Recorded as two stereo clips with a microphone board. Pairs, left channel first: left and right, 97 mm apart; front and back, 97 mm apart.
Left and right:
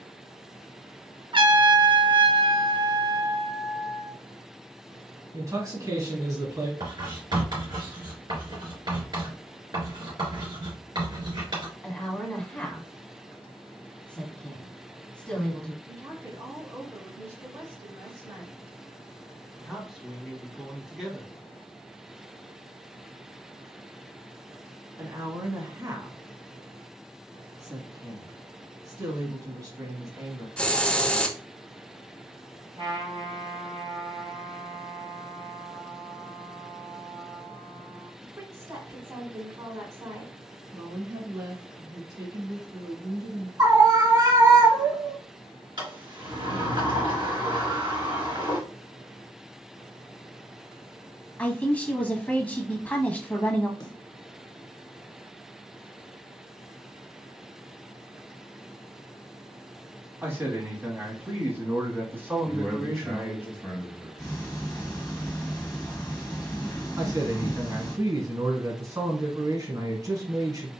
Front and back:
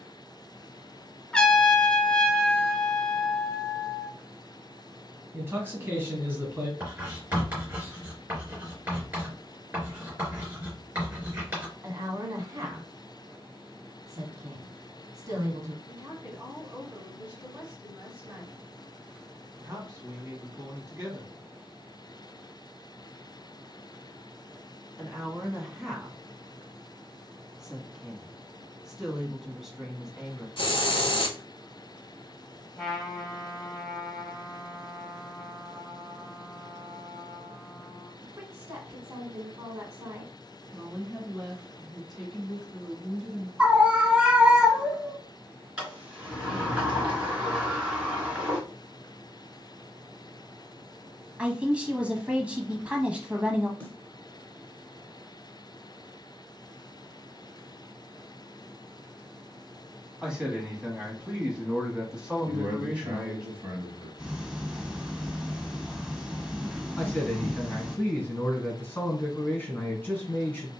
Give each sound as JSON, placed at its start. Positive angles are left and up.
{"t": 1.3, "sound": "a trumpet", "azimuth_deg": -80, "distance_m": 0.8}
{"t": 5.3, "sound": "a man speaking", "azimuth_deg": -125, "distance_m": 2.5}
{"t": 6.8, "sound": "writing", "azimuth_deg": -115, "distance_m": 3.0}
{"t": 11.8, "sound": "a woman speaking", "azimuth_deg": 160, "distance_m": 1.6}
{"t": 15.9, "sound": "a woman speaking", "azimuth_deg": -120, "distance_m": 2.0}
{"t": 19.6, "sound": "a man speaking", "azimuth_deg": -175, "distance_m": 1.4}
{"t": 25.0, "sound": "a woman speaking", "azimuth_deg": -95, "distance_m": 1.4}
{"t": 30.6, "sound": "a hiss", "azimuth_deg": 10, "distance_m": 0.8}
{"t": 32.8, "sound": "a trumpet", "azimuth_deg": -80, "distance_m": 2.5}
{"t": 38.2, "sound": "a woman speaking", "azimuth_deg": -130, "distance_m": 1.6}
{"t": 40.7, "sound": "a woman speaking", "azimuth_deg": -90, "distance_m": 2.0}
{"t": 43.6, "sound": "a scream", "azimuth_deg": -105, "distance_m": 1.6}
{"t": 45.8, "sound": "a sliding door", "azimuth_deg": -105, "distance_m": 3.0}
{"t": 51.4, "sound": "a man speaking", "azimuth_deg": 130, "distance_m": 1.0}
{"t": 53.8, "sound": "a snare drum", "azimuth_deg": 65, "distance_m": 1.2}
{"t": 60.2, "sound": "a man speaking", "azimuth_deg": -110, "distance_m": 1.5}
{"t": 62.5, "sound": "a man speaking", "azimuth_deg": 175, "distance_m": 1.4}
{"t": 64.2, "sound": "ticking", "azimuth_deg": 100, "distance_m": 1.5}
{"t": 67.0, "sound": "a man speaking", "azimuth_deg": -65, "distance_m": 2.5}